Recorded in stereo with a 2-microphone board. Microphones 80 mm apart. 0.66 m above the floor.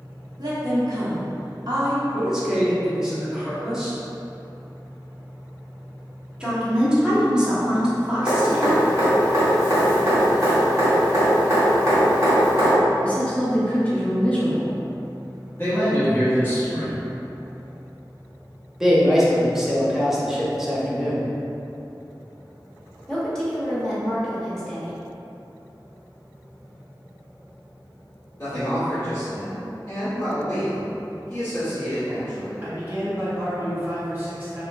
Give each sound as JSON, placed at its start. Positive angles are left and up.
{"t": 0.4, "sound": "a woman speaking", "side_deg": -55, "distance_m": 1.1}
{"t": 2.1, "sound": "a man speaking", "side_deg": -5, "distance_m": 1.0}
{"t": 6.4, "sound": "a woman speaking", "side_deg": -10, "distance_m": 1.1}
{"t": 8.3, "sound": "dripping", "side_deg": -40, "distance_m": 1.4}
{"t": 13.0, "sound": "a woman speaking", "side_deg": 15, "distance_m": 1.0}
{"t": 15.6, "sound": "a man speaking", "side_deg": 30, "distance_m": 1.1}
{"t": 18.8, "sound": "a man speaking", "side_deg": -5, "distance_m": 0.7}
{"t": 23.1, "sound": "a woman speaking", "side_deg": 10, "distance_m": 1.0}
{"t": 28.4, "sound": "a man speaking", "side_deg": 30, "distance_m": 1.5}
{"t": 32.6, "sound": "a man speaking", "side_deg": -25, "distance_m": 1.2}